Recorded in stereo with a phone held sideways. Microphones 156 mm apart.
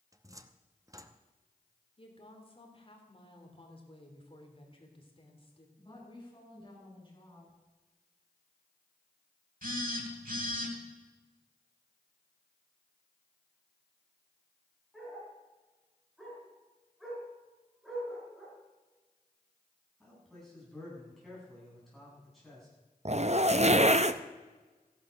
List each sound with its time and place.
0.1 s a cupboard door: 20° right (ahead or behind), 0.9 m
2.0 s a woman speaking: 35° left (ahead or behind), 2.5 m
5.8 s a woman speaking: 30° left (ahead or behind), 9 m
9.6 s a phone buzzing: 60° right (ahead or behind), 2.5 m
14.9 s a dog barking: centre (ahead or behind), 5.5 m
20.0 s a man speaking: centre (ahead or behind), 9.5 m
23.1 s a zipper: 45° right (ahead or behind), 0.6 m